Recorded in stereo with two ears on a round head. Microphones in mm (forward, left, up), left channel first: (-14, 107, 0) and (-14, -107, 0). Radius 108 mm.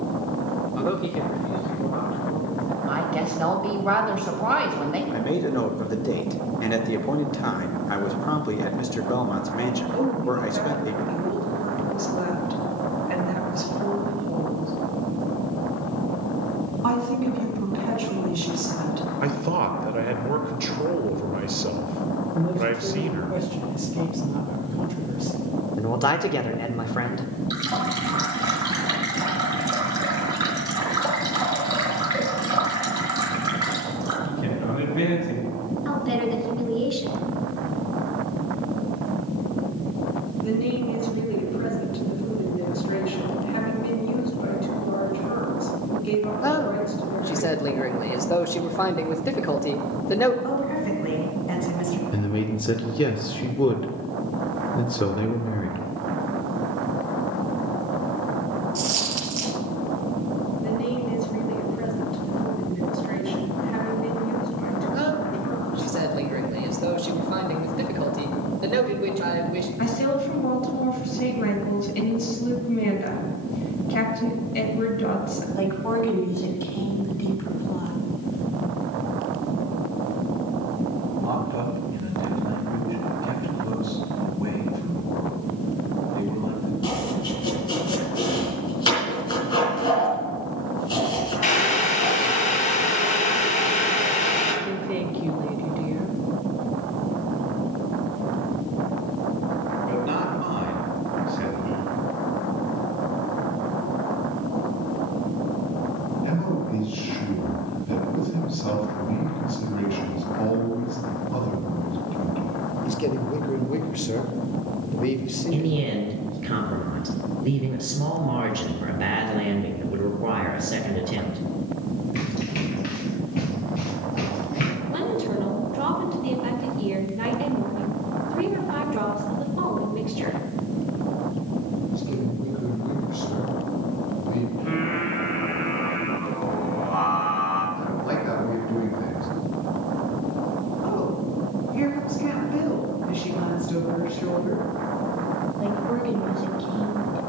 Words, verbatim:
Although he had refused to go out. I guess they'll be rather surprised when they... I made a note of the date, and at the appointed time, I was promptly at Mister Belmont's mansion, oh, where I spent a... The old heart was left, and that was full of holes. I think of you perpetually, she said. I thought that I had more control over myself, but I've seen her. The question escapes not our controversy. Then we'll die together, Ned, my friend. How better than humiliation? The name is really present to the Food Administration, having been used by two large firms who gave up the rights to their... She said lingeringly, as though she were finding with difficulty the note... Oh, perfectly, answered Mister And the maiden said yes, she would. And so they were married. The name is really present to the Food Administration, having been used by two large firms. She said lingeringly, as though she were finding with difficulty the note in which I had wished... I sailed from Baltimore for Saint Michael's in the sloop Amanda. Captain Edward Dodson. Like organ music came the deep reply. Locked up in a dead language, kept close, away from the world. They were like the... Thank you, lady dear. But not mine, said he. Harold is sure that with himself the main consideration is always the other girl's beauty. He's getting weaker and weaker, sir. The baby's sick. In the end, he compromised, leaving a small margin for a bad landing that would require a second attempt. When internal, drop into the affected ear night and morning three or five drops of the following mixture. He's getting weaker and weaker, sir. The baby. I don't like that way of doing things. Oh, here comes Captain Bill, as she glanced over her shoulder. Like organ music came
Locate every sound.
0.8 s a man speaking: centre (ahead or behind), 0.9 m; by 2.8 s 50° left (ahead or behind), 3 m
2.9 s a woman speaking: 5° right (ahead or behind), 2.5 m
5.1 s a man speaking: 15° left (ahead or behind), 0.9 m
9.9 s a woman speaking: 35° right (ahead or behind), 2.5 m
16.8 s a woman speaking: 65° right (ahead or behind), 4 m
19.2 s a man speaking: 40° right (ahead or behind), 1.1 m
22.4 s a man speaking: 20° right (ahead or behind), 1.2 m
25.8 s a man speaking: 20° left (ahead or behind), 0.8 m
27.5 s a running tap: 15° right (ahead or behind), 3 m
34.2 s a man speaking: 15° left (ahead or behind), 6.5 m
35.9 s a woman speaking: centre (ahead or behind), 4.5 m
40.4 s a woman speaking: 25° left (ahead or behind), 4.5 m
46.4 s a man speaking: 10° left (ahead or behind), 0.7 m
50.4 s a woman speaking: 15° left (ahead or behind), 3 m
52.1 s a man speaking: 20° left (ahead or behind), 0.7 m
58.8 s a dropped coin: 70° right (ahead or behind), 2.5 m
60.6 s a woman speaking: centre (ahead or behind), 4 m
64.9 s a man speaking: 40° right (ahead or behind), 1.8 m
69.8 s a woman speaking: 40° left (ahead or behind), 2 m
75.6 s a woman speaking: 10° left (ahead or behind), 3 m
81.2 s a man speaking: 15° right (ahead or behind), 3 m
86.8 s chopping: 20° left (ahead or behind), 4.5 m
91.4 s boiling: 35° left (ahead or behind), 2.5 m
94.6 s a woman speaking: 10° right (ahead or behind), 1.0 m
99.9 s a man speaking: 40° right (ahead or behind), 3 m
106.2 s a man speaking: 25° left (ahead or behind), 3.5 m
112.8 s a man speaking: 30° left (ahead or behind), 1.0 m
115.5 s a man speaking: 35° right (ahead or behind), 1.4 m
122.2 s running footsteps: 40° left (ahead or behind), 6 m
124.9 s a woman speaking: 30° right (ahead or behind), 1.6 m
131.9 s a man speaking: 15° left (ahead or behind), 5 m
134.6 s singing: 10° left (ahead or behind), 3 m
137.8 s a man speaking: 15° left (ahead or behind), 4.5 m
140.8 s a woman speaking: 10° left (ahead or behind), 4.5 m
145.6 s a woman speaking: centre (ahead or behind), 1.7 m